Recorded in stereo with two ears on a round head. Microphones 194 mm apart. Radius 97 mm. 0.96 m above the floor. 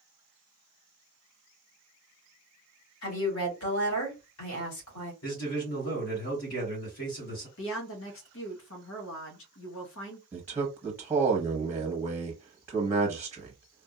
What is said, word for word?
Have you read the letter? I asked quietly. This division alone had held together in the face of the sun. Beyond the next butte from her lodge, you will find... They took the tall young man away to a magistrate,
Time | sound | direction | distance
3.0 | a woman speaking | 70° left (ahead or behind) | 2.5 m
5.2 | a man speaking | 75° left (ahead or behind) | 2.5 m
7.6 | a woman speaking | 70° left (ahead or behind) | 1.2 m
10.3 | a man speaking | 15° right (ahead or behind) | 1.2 m